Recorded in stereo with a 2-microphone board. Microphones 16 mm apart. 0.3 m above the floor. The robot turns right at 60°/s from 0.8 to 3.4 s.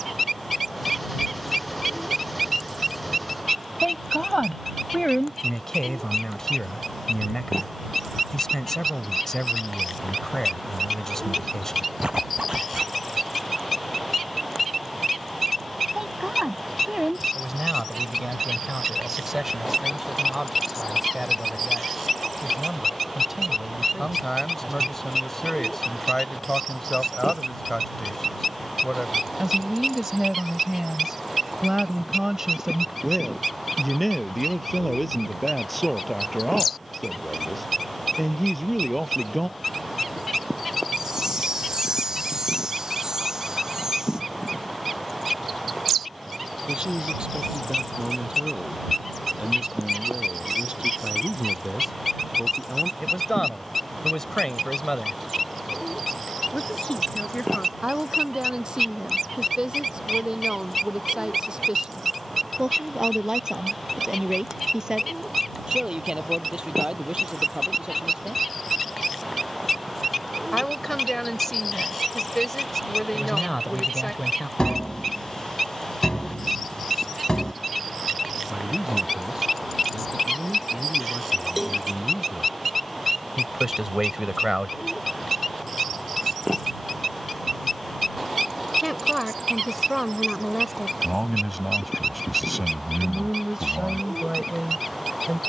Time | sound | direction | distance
3.8 | a woman speaking | 25° left (ahead or behind) | ?
5.4 | a man speaking | 35° left (ahead or behind) | ?
12.0 | a zipper | 70° right (ahead or behind) | ?
15.9 | a woman speaking | 50° right (ahead or behind) | ?
17.4 | a man speaking | 20° right (ahead or behind) | ?
24.0 | a man speaking | 25° left (ahead or behind) | ?
29.4 | a woman speaking | 35° right (ahead or behind) | ?
33.0 | a man speaking | 5° left (ahead or behind) | ?
41.0 | a chime | 40° right (ahead or behind) | ?
46.7 | a man speaking | 70° right (ahead or behind) | ?
51.0 | a man speaking | centre (ahead or behind) | ?
53.0 | a man speaking | 30° left (ahead or behind) | ?
56.5 | a woman speaking | 75° left (ahead or behind) | ?
57.8 | a woman speaking | 60° right (ahead or behind) | ?
62.6 | a woman speaking | 45° right (ahead or behind) | ?
65.7 | a man speaking | 75° right (ahead or behind) | ?
70.5 | a woman speaking | 20° left (ahead or behind) | ?
73.1 | a man speaking | 15° left (ahead or behind) | ?
74.6 | tapping | 60° left (ahead or behind) | ?
78.5 | a man speaking | 35° right (ahead or behind) | ?
81.6 | a cowbell | 15° right (ahead or behind) | ?
83.4 | a man speaking | 35° right (ahead or behind) | ?
88.8 | a woman speaking | centre (ahead or behind) | ?
91.0 | a man speaking | centre (ahead or behind) | ?
93.0 | a woman speaking | 40° right (ahead or behind) | ?